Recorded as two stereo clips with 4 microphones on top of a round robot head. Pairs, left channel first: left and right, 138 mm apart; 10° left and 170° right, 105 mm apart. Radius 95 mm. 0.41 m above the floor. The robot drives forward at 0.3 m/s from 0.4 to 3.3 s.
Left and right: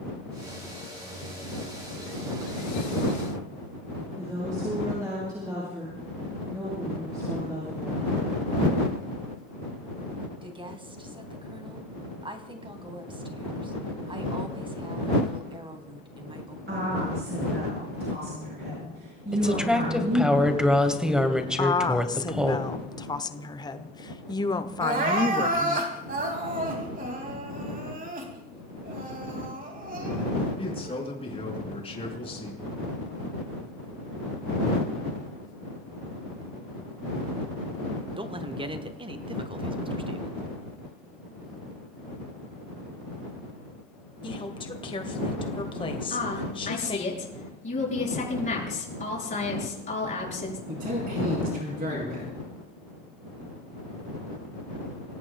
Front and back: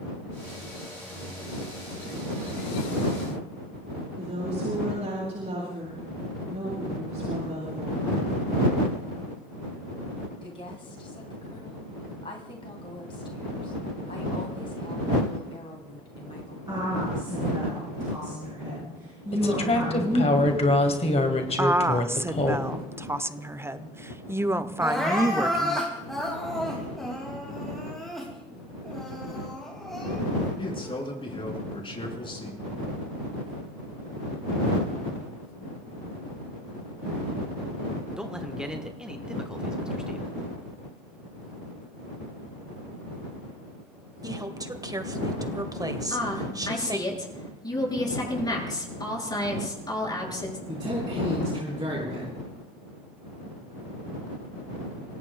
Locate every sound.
4.2 s a woman speaking: 160° right, 7.5 m
10.4 s a woman speaking: 40° right, 2.5 m
16.7 s a woman speaking: 105° right, 6 m
19.3 s a woman speaking: 5° right, 2.5 m
21.6 s a woman speaking: 135° left, 1.0 m
24.8 s crying: 75° right, 4 m
30.6 s a man speaking: 45° left, 6 m
38.2 s a man speaking: 90° right, 1.0 m
44.2 s a woman speaking: 140° left, 2 m
46.1 s a woman speaking: 60° left, 7 m
50.7 s a man speaking: 120° right, 5 m